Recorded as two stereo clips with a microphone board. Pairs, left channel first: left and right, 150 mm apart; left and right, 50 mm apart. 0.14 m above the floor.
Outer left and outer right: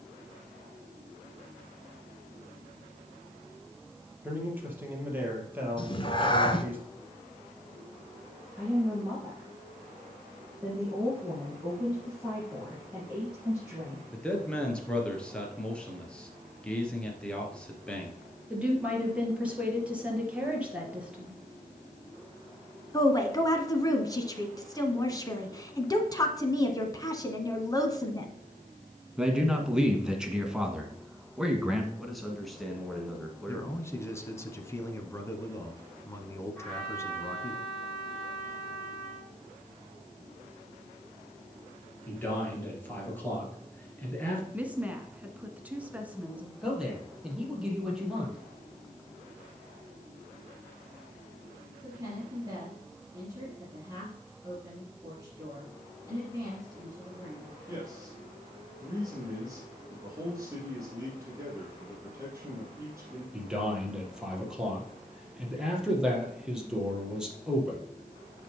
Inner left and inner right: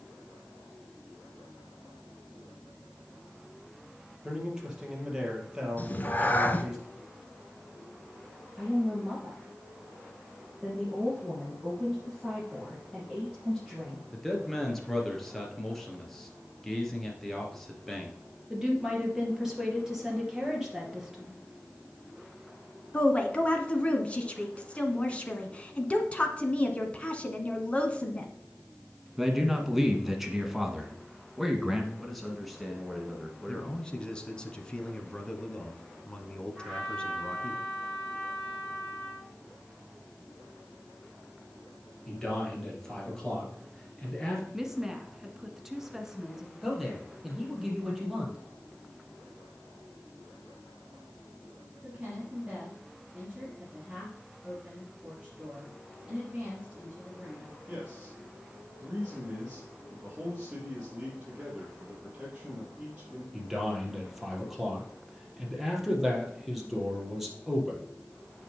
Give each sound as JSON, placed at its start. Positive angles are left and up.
{"t": 4.2, "sound": "a man speaking", "side_deg": -10, "distance_m": 3.0}
{"t": 5.8, "sound": "a cat meowing", "side_deg": 35, "distance_m": 1.0}
{"t": 8.6, "sound": "a woman speaking", "side_deg": -5, "distance_m": 4.0}
{"t": 14.1, "sound": "a man speaking", "side_deg": 5, "distance_m": 2.0}
{"t": 18.5, "sound": "a woman speaking", "side_deg": -10, "distance_m": 3.0}
{"t": 22.9, "sound": "a woman speaking", "side_deg": 25, "distance_m": 1.3}
{"t": 29.2, "sound": "a man speaking", "side_deg": -5, "distance_m": 1.3}
{"t": 32.0, "sound": "a man speaking", "side_deg": 0, "distance_m": 1.6}
{"t": 33.5, "sound": "a man speaking", "side_deg": 15, "distance_m": 1.1}
{"t": 36.5, "sound": "a trumpet", "side_deg": 5, "distance_m": 4.0}
{"t": 42.1, "sound": "a man speaking", "side_deg": 10, "distance_m": 3.0}
{"t": 44.5, "sound": "a woman speaking", "side_deg": -10, "distance_m": 1.3}
{"t": 46.6, "sound": "a man speaking", "side_deg": -5, "distance_m": 3.5}
{"t": 51.8, "sound": "a woman speaking", "side_deg": -20, "distance_m": 4.0}
{"t": 57.7, "sound": "a man speaking", "side_deg": -20, "distance_m": 3.0}
{"t": 63.3, "sound": "a man speaking", "side_deg": -5, "distance_m": 3.0}